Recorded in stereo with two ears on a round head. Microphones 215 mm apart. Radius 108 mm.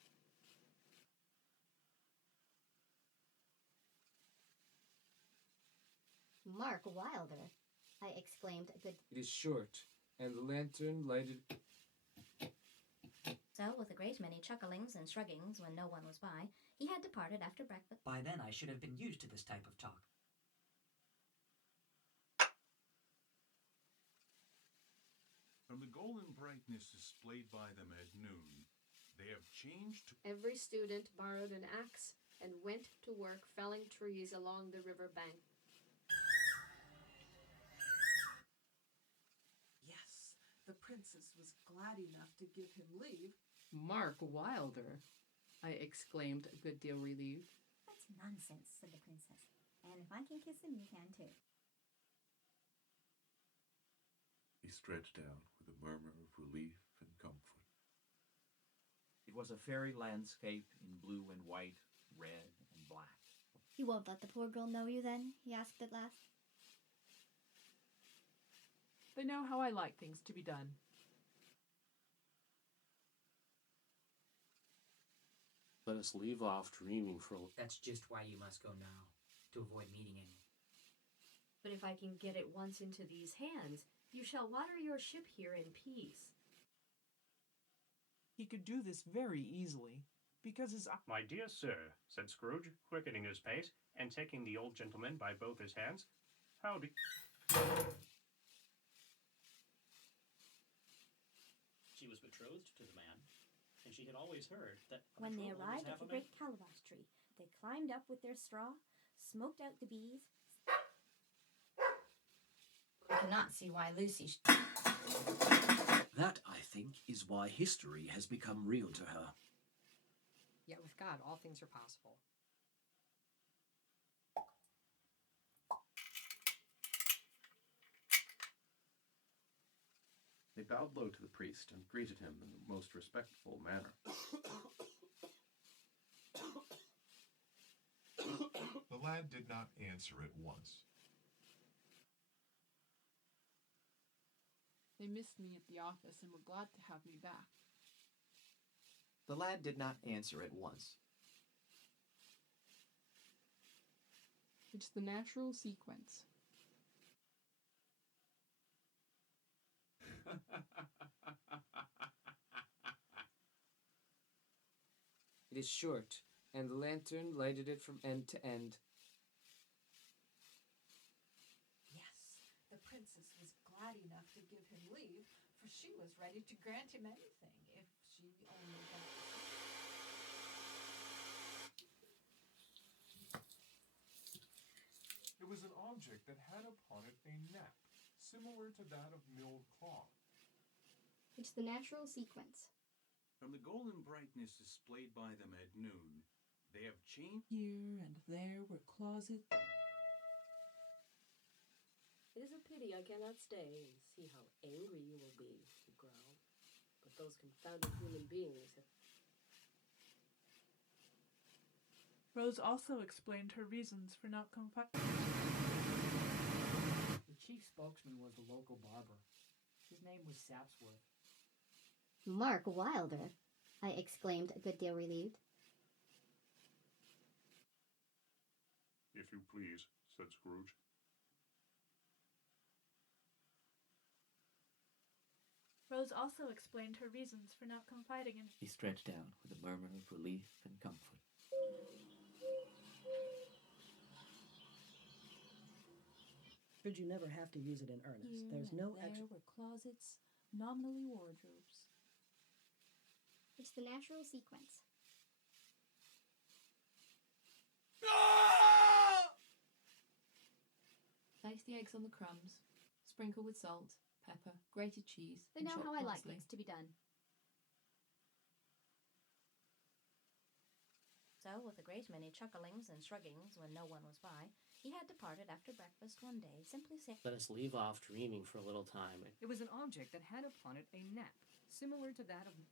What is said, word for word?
Mark Wilder, I exclaimed. Good. It is short, and the lantern lighted... So, with a great many chucklings and shruggings when no one was by, he had departed after breakfast. By then I should have been used to this type of talk. From the golden brightness displayed by them at noon, they have changed... Every student borrowed an axe and went to work felling trees along the river bank. Yes, the princess was glad enough to give him leave. Mark Wilder, I exclaimed, a good deal relieved. That's nonsense, said the princess. And if I can kiss him, you can too. He stretched down with a murmur of relief and comfort. It was a fairy landscape in blue and white, red and black. You won't let the poor girl know you then? He asked at last. They know how I like things to be done. Let us leave off dreaming for... That's just why you must go now, to avoid meeting any. But if I can get it once into these hands, you shall water your ship here in peace. He could do this very easily, because his... My dear sir, said Scrooge, quickening his pace, and taking the old gentleman by both his hands, how do... She was betrothed to the man, and she had always heard that... When they arrived at the great calabash tree, they climbed up with their straw, smoked out the bees... I cannot see why Lucy... Sh that, I think, is why history has become real to her. Yet with God, all things are possible. They bowed low to the priest and greeted him in the most respectful manner. The lad did not answer at once. They missed me at the office and were glad to have me back. The lad did not answer at once. It's the natural sequence. It is short, and the lantern lighted it from end to end. Yes, the princess was glad enough to give him leave, for she was ready to grant him anything, if she only got... It was an object that had upon it a nap, similar to that of milled cloth. It's the natural sequence. From the golden brightness displayed by them at noon, they have changed... Here and there were closets. It is a pity I cannot stay and see how angry you will be, he growled. But those confounded human beings have... Rose also explained her reasons for not confiding. The chief spokesman was the local barber. His name was Sapsworth. Mark Wilder, I exclaimed, a good deal relieved. If you please, said Scrooge. Rose also explained her reasons for not confiding in him. He stretched down with a murmur of relief and comfort. Should you never have to use it in earnest? Here There's no extra... There were closets, nominally wardrobes. It's the natural sequence. Ah! Place the eggs on the crumbs. Sprinkle with salt, pepper, grated cheese. They know how I like things to be done. So, with a great many chucklings and shruggings when no one was by, he had departed after breakfast one day, simply saying, Let us leave off dreaming for a little time. It was an object that had upon it a nap, similar to that of...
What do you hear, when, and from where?
6.5 s a woman speaking: 15° right (ahead or behind), 1.0 m
9.1 s a man speaking: 20° right (ahead or behind), 1.1 m
11.5 s ticking: 5° left (ahead or behind), 1.5 m
13.6 s a woman speaking: 40° left (ahead or behind), 1.0 m
18.1 s a man speaking: 25° right (ahead or behind), 1.7 m
22.4 s a clap: 60° right (ahead or behind), 1.4 m
25.7 s a man speaking: 50° left (ahead or behind), 0.9 m
30.2 s a woman speaking: 35° right (ahead or behind), 1.4 m
36.1 s a bird: 40° right (ahead or behind), 1.5 m
39.8 s a woman speaking: 55° right (ahead or behind), 1.4 m
43.7 s a woman speaking: 45° left (ahead or behind), 0.7 m
47.9 s a woman speaking: 10° right (ahead or behind), 1.2 m
54.6 s a man speaking: 45° right (ahead or behind), 1.1 m
59.3 s a man speaking: 10° right (ahead or behind), 0.7 m
63.8 s a woman speaking: 25° right (ahead or behind), 0.5 m
69.2 s a woman speaking: 5° left (ahead or behind), 0.6 m
75.9 s a man speaking: 15° left (ahead or behind), 0.5 m
77.6 s a man speaking: 45° right (ahead or behind), 1.4 m
81.6 s a woman speaking: 45° right (ahead or behind), 1.5 m
88.4 s a woman speaking: 30° left (ahead or behind), 0.6 m
91.1 s a man speaking: 5° right (ahead or behind), 1.6 m
97.0 s a door slam: 30° left (ahead or behind), 1.5 m
102.0 s a man speaking: 25° left (ahead or behind), 1.3 m
105.2 s a woman speaking: 25° right (ahead or behind), 0.6 m
110.7 s a dog barking: 30° right (ahead or behind), 1.4 m
113.1 s a woman speaking: 30° right (ahead or behind), 1.8 m
114.5 s dishes clattering: 10° left (ahead or behind), 0.8 m
116.1 s a man speaking: 55° right (ahead or behind), 0.8 m
120.7 s a man speaking: 35° left (ahead or behind), 0.7 m
124.4 s a pop: 25° right (ahead or behind), 1.8 m
126.0 s a camera shutter: 30° left (ahead or behind), 1.2 m
130.6 s a man speaking: 50° left (ahead or behind), 1.1 m
134.1 s a cough: 15° right (ahead or behind), 1.3 m
138.9 s a man speaking: 35° right (ahead or behind), 1.7 m
145.0 s a woman speaking: 20° right (ahead or behind), 0.5 m
149.3 s a man speaking: 15° left (ahead or behind), 0.7 m
154.7 s a woman speaking: 20° right (ahead or behind), 0.5 m
160.0 s laughter: 30° left (ahead or behind), 1.3 m
165.5 s a man speaking: 25° left (ahead or behind), 0.6 m
171.9 s a woman speaking: 30° right (ahead or behind), 1.7 m
178.4 s a hair dryer: 25° right (ahead or behind), 1.4 m
181.8 s crushing: 55° right (ahead or behind), 0.7 m
185.4 s a man speaking: 30° left (ahead or behind), 1.5 m
191.4 s a woman speaking: 25° right (ahead or behind), 1.0 m
193.4 s a man speaking: 40° left (ahead or behind), 0.8 m
197.5 s a woman speaking: 35° right (ahead or behind), 1.2 m
199.5 s a piano: 45° left (ahead or behind), 0.6 m
202.3 s a woman speaking: 20° left (ahead or behind), 1.3 m
207.8 s a thud: 30° left (ahead or behind), 1.0 m
212.3 s a woman speaking: 40° left (ahead or behind), 0.7 m
214.9 s a hiss: 35° right (ahead or behind), 0.8 m
217.3 s a man speaking: 15° right (ahead or behind), 1.6 m
222.3 s a woman speaking: 15° right (ahead or behind), 0.6 m
229.1 s a man speaking: 25° left (ahead or behind), 0.8 m
235.9 s a woman speaking: 40° left (ahead or behind), 0.9 m
238.6 s a man speaking: 30° right (ahead or behind), 0.7 m
241.5 s a bird: 20° right (ahead or behind), 0.9 m
246.8 s a man speaking: 35° right (ahead or behind), 0.5 m
248.2 s a woman speaking: 20° left (ahead or behind), 0.7 m
253.6 s a woman speaking: 25° right (ahead or behind), 0.9 m
258.0 s a scream: 40° right (ahead or behind), 1.7 m
261.4 s a woman speaking: 25° right (ahead or behind), 0.8 m
265.6 s a woman speaking: 15° left (ahead or behind), 0.6 m
271.4 s a woman speaking: centre (ahead or behind), 0.7 m
277.2 s a man speaking: 30° right (ahead or behind), 0.6 m
279.4 s a man speaking: 40° left (ahead or behind), 0.5 m